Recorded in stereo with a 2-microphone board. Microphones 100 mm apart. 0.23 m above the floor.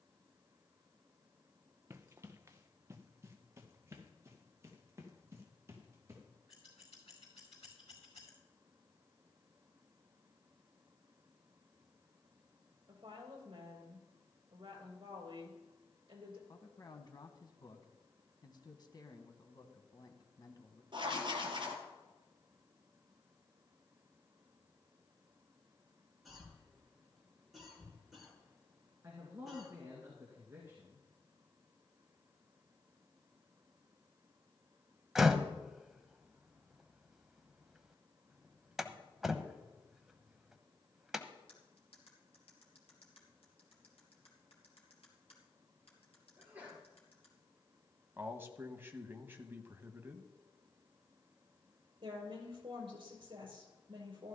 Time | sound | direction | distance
1.9 | running footsteps | 25° right (ahead or behind) | 0.9 m
6.5 | scissors | 70° left (ahead or behind) | 5.5 m
12.9 | a woman speaking | 55° right (ahead or behind) | 5 m
16.5 | a man speaking | 45° left (ahead or behind) | 1.6 m
20.9 | writing | 55° right (ahead or behind) | 2.5 m
26.2 | a cough | centre (ahead or behind) | 5 m
29.0 | a man speaking | 30° right (ahead or behind) | 2.5 m
35.1 | a door slam | 5° right (ahead or behind) | 0.9 m
41.5 | cutlery clinking | 80° left | 3 m
46.4 | a sneeze | 20° right (ahead or behind) | 4 m
48.2 | a man speaking | 20° right (ahead or behind) | 1.2 m
52.0 | a woman speaking | 55° right (ahead or behind) | 5 m